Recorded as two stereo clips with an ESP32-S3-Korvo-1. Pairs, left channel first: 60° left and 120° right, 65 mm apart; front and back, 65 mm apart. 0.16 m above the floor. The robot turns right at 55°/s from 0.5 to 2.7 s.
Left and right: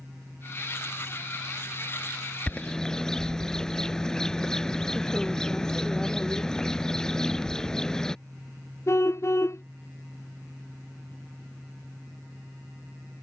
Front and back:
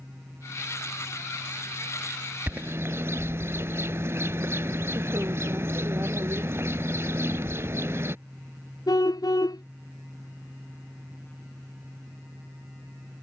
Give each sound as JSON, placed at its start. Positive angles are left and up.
{"t": 2.5, "sound": "a bird", "azimuth_deg": 125}
{"t": 8.9, "sound": "a car horn", "azimuth_deg": 15}